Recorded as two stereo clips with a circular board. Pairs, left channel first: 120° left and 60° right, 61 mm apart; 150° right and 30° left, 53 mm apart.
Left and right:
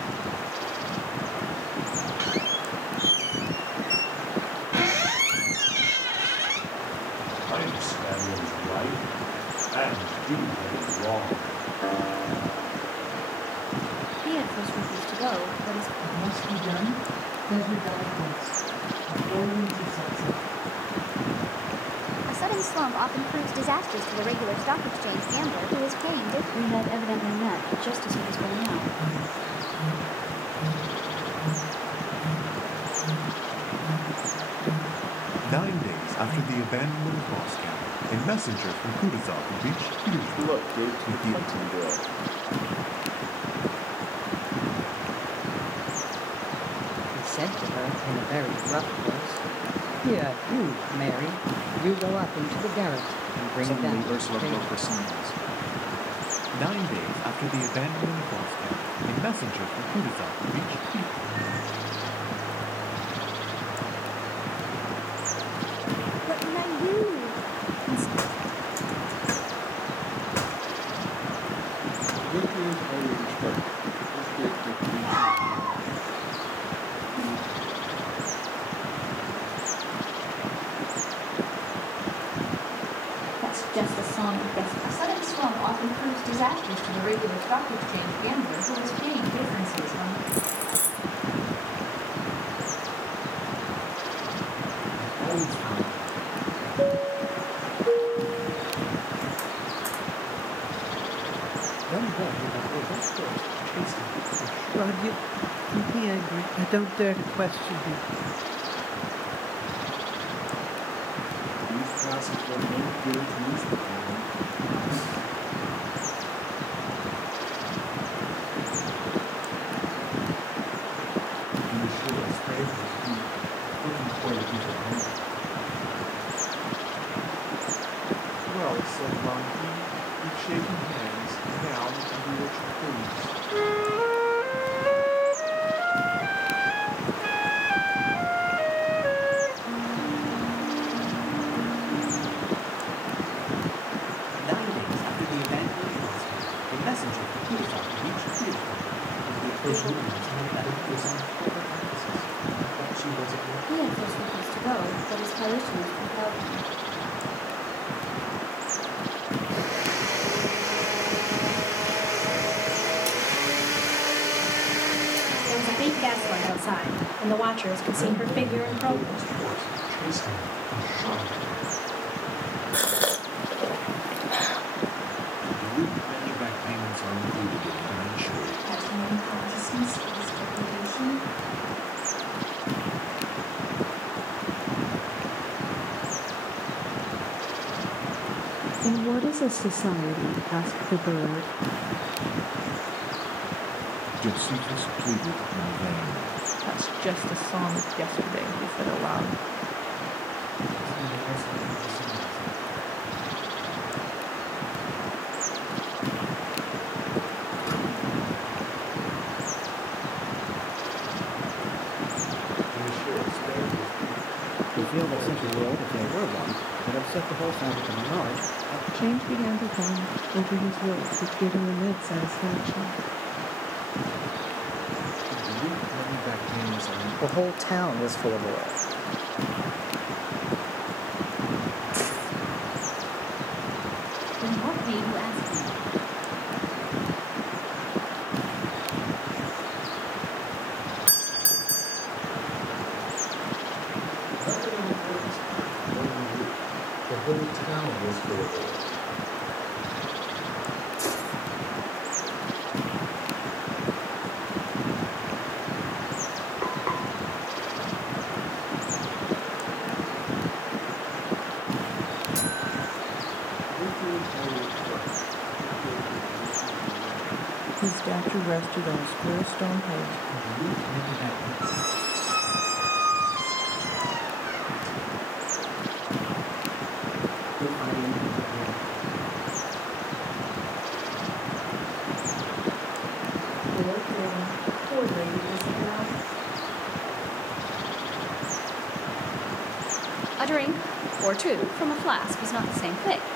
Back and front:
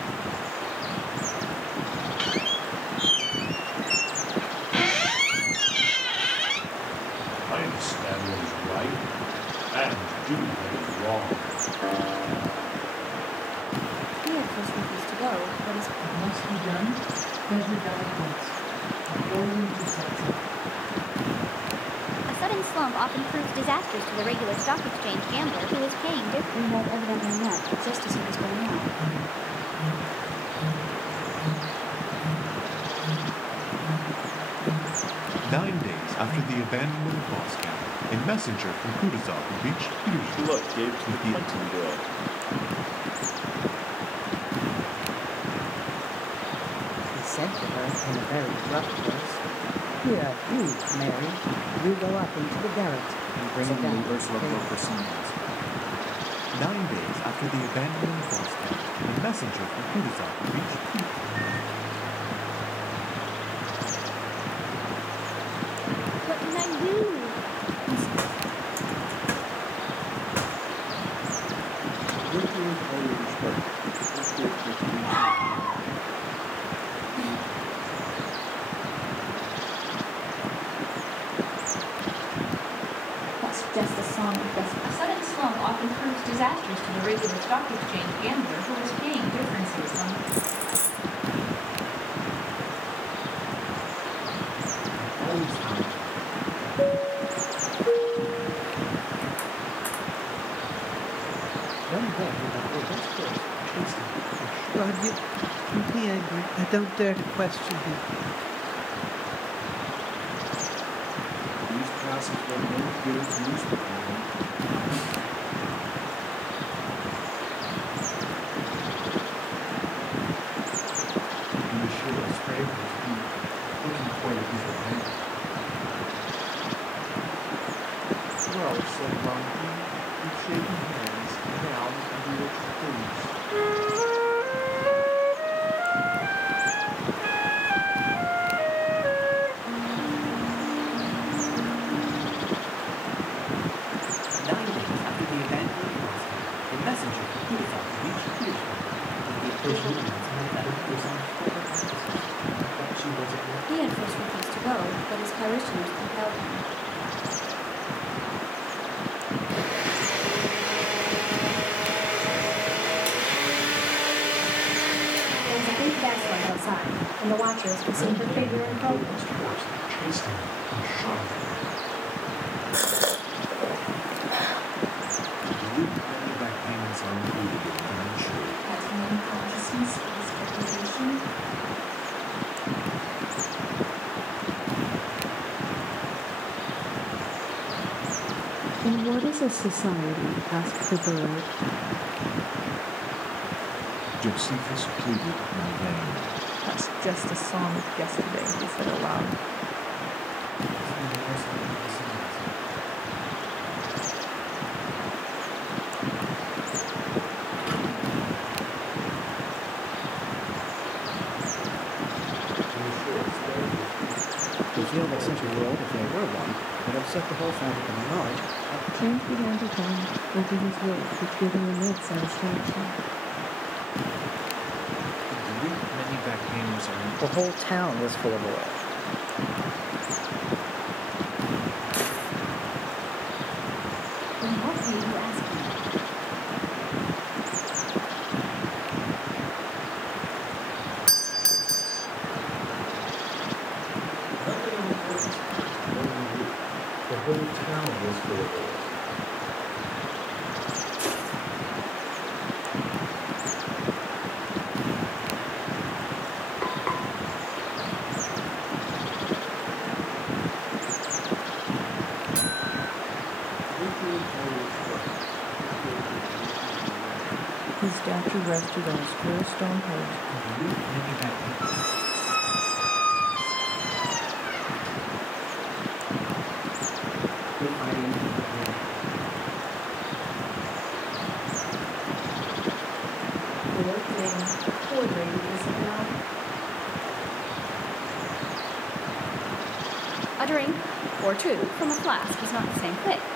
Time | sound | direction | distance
2.2 | a squeak | 75° right | 1.2 m
7.5 | a man speaking | 115° left | 2 m
11.8 | a guitar | 70° left | 4 m
14.2 | a woman speaking | 15° left | 1.0 m
16.0 | a woman speaking | 30° right | 6 m
22.3 | a woman speaking | 90° right | 0.6 m
26.5 | a woman speaking | 50° left | 1.3 m
29.0 | an alarm | 45° right | 7 m
35.4 | a man speaking | 140° left | 0.9 m
40.4 | a man speaking | 55° right | 1.1 m
47.1 | a man speaking | 135° right | 0.6 m
53.6 | a man speaking | 165° right | 1.2 m
56.5 | a man speaking | 120° right | 0.7 m
61.1 | a microwave | 60° right | 5 m
66.3 | a woman speaking | 145° left | 0.6 m
68.2 | a door slam | 75° left | 1.2 m
72.2 | a man speaking | 15° left | 1.5 m
75.0 | a scream | 95° right | 2.5 m
77.2 | a snare drum | 40° right | 6 m
83.4 | a woman speaking | straight ahead | 1.7 m
84.8 | a woman speaking | 40° right | 6 m
90.3 | keys jangling | 70° left | 0.5 m
95.0 | a man speaking | 75° left | 4.5 m
96.8 | a chime | 100° right | 0.6 m
101.9 | a man speaking | 85° left | 1.1 m
104.8 | a man speaking | 90° right | 0.7 m
111.7 | a man speaking | 120° left | 1.7 m
114.9 | a snare drum | 65° right | 7 m
121.7 | a man speaking | 55° right | 5 m
128.5 | a man speaking | 40° left | 1.2 m
133.5 | a flute | 15° left | 0.7 m
139.6 | a piano | 40° left | 2 m
144.4 | a man speaking | 20° right | 2 m
149.6 | a man speaking | 25° right | 3 m
153.7 | a woman speaking | 125° left | 2 m
159.5 | a blender | 35° right | 4 m
165.5 | a woman speaking | 35° left | 2.0 m
167.9 | a man speaking | 75° right | 6 m
172.7 | a gasp | 65° left | 1.3 m
175.4 | a man speaking | 120° right | 1.3 m
178.7 | a woman speaking | 75° left | 4.5 m
188.8 | a woman speaking | 75° left | 0.5 m
194.2 | a man speaking | 90° right | 0.8 m
196.7 | a woman speaking | 10° left | 0.6 m
200.8 | a man speaking | 60° right | 7.5 m
207.5 | a thud | 95° left | 3 m
212.7 | a man speaking | 35° left | 3 m
214.8 | a man speaking | 100° left | 0.8 m
218.9 | a woman speaking | 165° right | 0.7 m
225.3 | a man speaking | 45° right | 1.0 m
227.2 | a man speaking | 150° left | 0.6 m
231.9 | a gunshot | 100° right | 1.2 m
234.4 | a woman speaking | 50° left | 2.5 m
241.1 | a doorbell | 80° right | 0.8 m
244.4 | a man speaking | 70° right | 5 m
247.1 | a man speaking | 85° left | 4 m
251.0 | a gunshot | 95° left | 3.5 m
256.6 | frying | 80° right | 3 m
262.4 | a buzzer | 40° right | 4.5 m
263.7 | a man speaking | 105° left | 2 m
267.8 | a woman speaking | 75° left | 0.9 m
270.3 | a man speaking | 60° right | 5.5 m
271.6 | a squeak | 85° right | 0.6 m
277.6 | a man speaking | 50° right | 7.5 m
283.7 | a woman speaking | 55° right | 4 m
290.4 | a woman speaking | 175° right | 0.9 m